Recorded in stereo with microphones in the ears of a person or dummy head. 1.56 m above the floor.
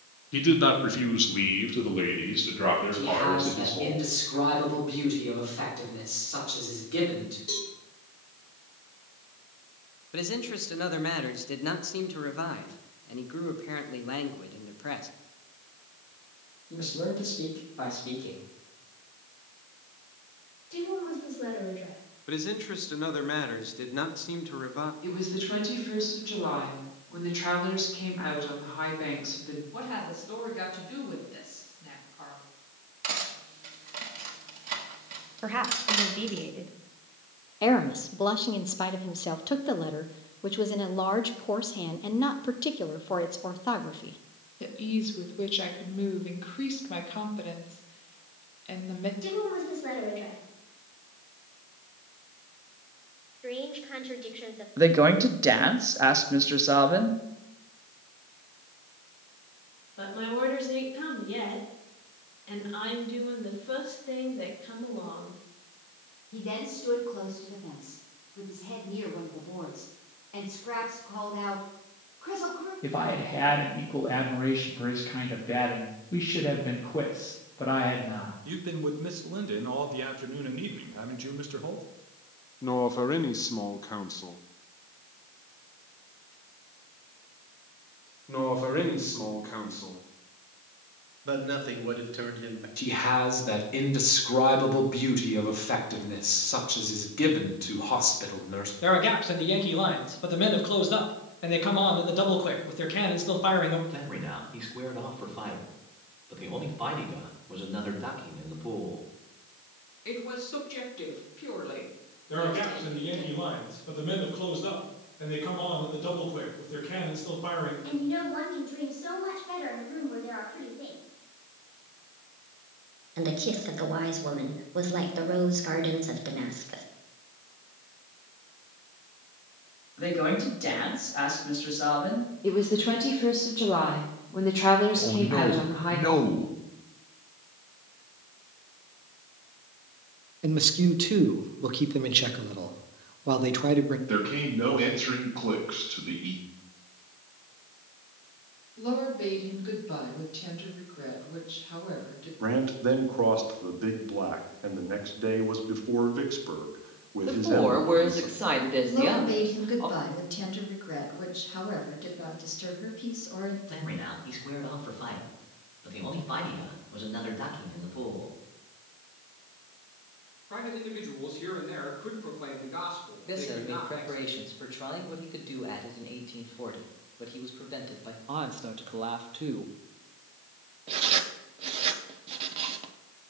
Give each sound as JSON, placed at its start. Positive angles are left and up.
{"t": 0.3, "sound": "a man speaking", "side_deg": 75, "distance_m": 1.3}
{"t": 2.9, "sound": "a man speaking", "side_deg": 85, "distance_m": 5.0}
{"t": 7.5, "sound": "a cowbell", "side_deg": 60, "distance_m": 3.0}
{"t": 10.1, "sound": "a man speaking", "side_deg": 80, "distance_m": 0.8}
{"t": 16.7, "sound": "a man speaking", "side_deg": 70, "distance_m": 2.5}
{"t": 20.7, "sound": "a woman speaking", "side_deg": 70, "distance_m": 5.0}
{"t": 22.3, "sound": "a man speaking", "side_deg": 70, "distance_m": 0.7}
{"t": 25.0, "sound": "a woman speaking", "side_deg": 75, "distance_m": 3.0}
{"t": 29.7, "sound": "a woman speaking", "side_deg": 85, "distance_m": 5.0}
{"t": 33.0, "sound": "cutlery clinking", "side_deg": -45, "distance_m": 1.2}
{"t": 35.4, "sound": "a woman speaking", "side_deg": -10, "distance_m": 1.0}
{"t": 37.6, "sound": "a woman speaking", "side_deg": 20, "distance_m": 0.6}
{"t": 44.6, "sound": "a woman speaking", "side_deg": 35, "distance_m": 1.3}
{"t": 49.2, "sound": "a woman speaking", "side_deg": 60, "distance_m": 3.0}
{"t": 53.4, "sound": "a woman speaking", "side_deg": -5, "distance_m": 1.1}
{"t": 54.8, "sound": "a woman speaking", "side_deg": -15, "distance_m": 0.7}
{"t": 60.0, "sound": "a woman speaking", "side_deg": 65, "distance_m": 2.5}
{"t": 66.3, "sound": "a woman speaking", "side_deg": 80, "distance_m": 1.7}
{"t": 72.8, "sound": "a man speaking", "side_deg": 15, "distance_m": 1.1}
{"t": 78.5, "sound": "a man speaking", "side_deg": -80, "distance_m": 0.9}
{"t": 82.6, "sound": "a man speaking", "side_deg": 15, "distance_m": 0.5}
{"t": 88.3, "sound": "a man speaking", "side_deg": 15, "distance_m": 1.3}
{"t": 91.2, "sound": "a man speaking", "side_deg": -60, "distance_m": 1.4}
{"t": 92.8, "sound": "a man speaking", "side_deg": 50, "distance_m": 1.5}
{"t": 98.8, "sound": "a man speaking", "side_deg": 65, "distance_m": 1.7}
{"t": 103.9, "sound": "a man speaking", "side_deg": -5, "distance_m": 2.5}
{"t": 110.0, "sound": "a woman speaking", "side_deg": 80, "distance_m": 3.0}
{"t": 112.3, "sound": "a man speaking", "side_deg": 85, "distance_m": 4.5}
{"t": 117.8, "sound": "a woman speaking", "side_deg": 90, "distance_m": 4.5}
{"t": 123.2, "sound": "a woman speaking", "side_deg": -60, "distance_m": 1.3}
{"t": 130.0, "sound": "a woman speaking", "side_deg": 60, "distance_m": 4.0}
{"t": 132.4, "sound": "a woman speaking", "side_deg": 20, "distance_m": 1.1}
{"t": 135.0, "sound": "a man speaking", "side_deg": 25, "distance_m": 0.8}
{"t": 140.4, "sound": "a man speaking", "side_deg": -50, "distance_m": 0.7}
{"t": 144.1, "sound": "a man speaking", "side_deg": -60, "distance_m": 1.1}
{"t": 148.8, "sound": "a woman speaking", "side_deg": 80, "distance_m": 4.5}
{"t": 152.4, "sound": "a man speaking", "side_deg": -80, "distance_m": 1.2}
{"t": 157.3, "sound": "a woman speaking", "side_deg": -10, "distance_m": 1.7}
{"t": 158.9, "sound": "a woman speaking", "side_deg": 70, "distance_m": 2.5}
{"t": 163.7, "sound": "a man speaking", "side_deg": 75, "distance_m": 4.0}
{"t": 170.5, "sound": "a man speaking", "side_deg": 70, "distance_m": 3.5}
{"t": 173.2, "sound": "a man speaking", "side_deg": 20, "distance_m": 1.8}
{"t": 178.3, "sound": "a man speaking", "side_deg": -35, "distance_m": 0.8}
{"t": 180.9, "sound": "writing", "side_deg": -35, "distance_m": 0.6}